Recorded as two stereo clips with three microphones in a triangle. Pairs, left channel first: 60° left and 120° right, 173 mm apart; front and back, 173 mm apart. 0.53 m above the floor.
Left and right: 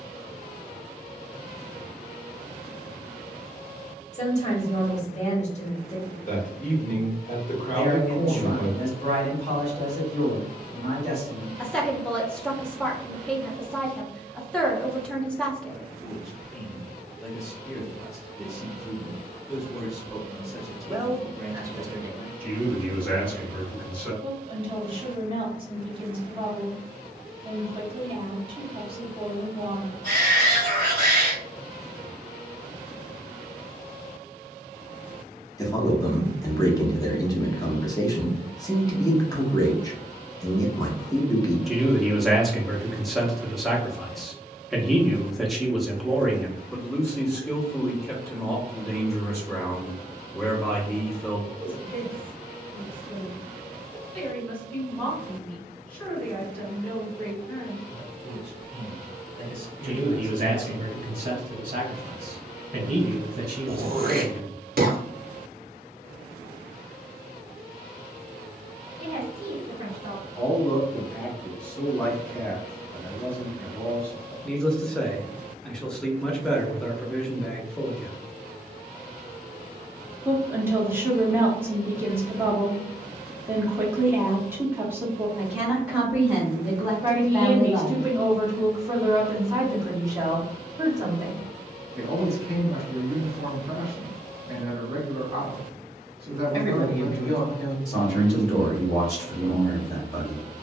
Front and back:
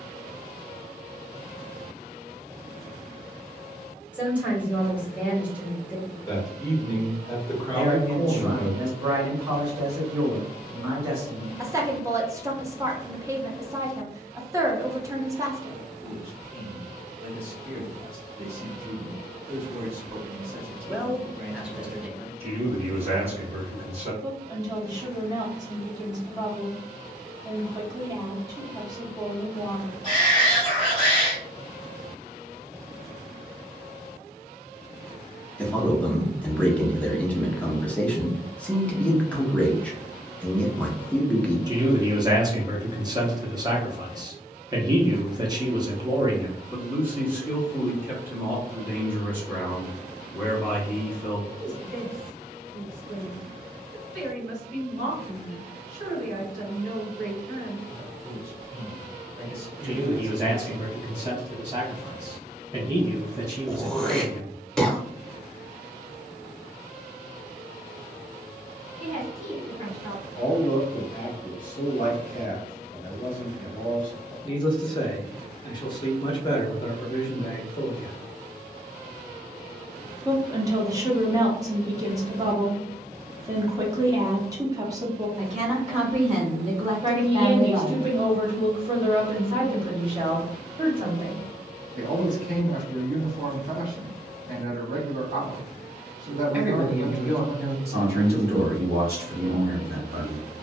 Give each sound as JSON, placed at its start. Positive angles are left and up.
{"t": 4.1, "sound": "a woman speaking", "azimuth_deg": 100, "distance_m": 1.3}
{"t": 6.3, "sound": "a man speaking", "azimuth_deg": 65, "distance_m": 1.2}
{"t": 7.7, "sound": "a man speaking", "azimuth_deg": 105, "distance_m": 1.8}
{"t": 11.6, "sound": "a woman speaking", "azimuth_deg": 135, "distance_m": 0.6}
{"t": 15.7, "sound": "a man speaking", "azimuth_deg": 125, "distance_m": 1.6}
{"t": 20.9, "sound": "a man speaking", "azimuth_deg": -105, "distance_m": 0.6}
{"t": 22.4, "sound": "a man speaking", "azimuth_deg": 140, "distance_m": 1.6}
{"t": 24.2, "sound": "a woman speaking", "azimuth_deg": -135, "distance_m": 1.0}
{"t": 30.0, "sound": "a shout", "azimuth_deg": 130, "distance_m": 1.5}
{"t": 35.6, "sound": "a man speaking", "azimuth_deg": 70, "distance_m": 0.6}
{"t": 41.7, "sound": "a man speaking", "azimuth_deg": 150, "distance_m": 0.7}
{"t": 46.7, "sound": "a man speaking", "azimuth_deg": 110, "distance_m": 1.4}
{"t": 51.5, "sound": "a woman speaking", "azimuth_deg": 140, "distance_m": 1.7}
{"t": 57.9, "sound": "a man speaking", "azimuth_deg": 110, "distance_m": 1.7}
{"t": 59.8, "sound": "a man speaking", "azimuth_deg": -110, "distance_m": 0.9}
{"t": 63.7, "sound": "throat clearing", "azimuth_deg": -85, "distance_m": 0.6}
{"t": 69.0, "sound": "a woman speaking", "azimuth_deg": 180, "distance_m": 1.5}
{"t": 70.3, "sound": "a man speaking", "azimuth_deg": -5, "distance_m": 0.9}
{"t": 74.4, "sound": "a man speaking", "azimuth_deg": -20, "distance_m": 0.7}
{"t": 80.2, "sound": "a woman speaking", "azimuth_deg": -170, "distance_m": 0.8}
{"t": 85.4, "sound": "a woman speaking", "azimuth_deg": 160, "distance_m": 1.4}
{"t": 87.0, "sound": "a woman speaking", "azimuth_deg": -165, "distance_m": 1.1}
{"t": 92.0, "sound": "a man speaking", "azimuth_deg": 180, "distance_m": 1.6}
{"t": 96.5, "sound": "a woman speaking", "azimuth_deg": 105, "distance_m": 0.9}
{"t": 97.8, "sound": "a man speaking", "azimuth_deg": 115, "distance_m": 1.6}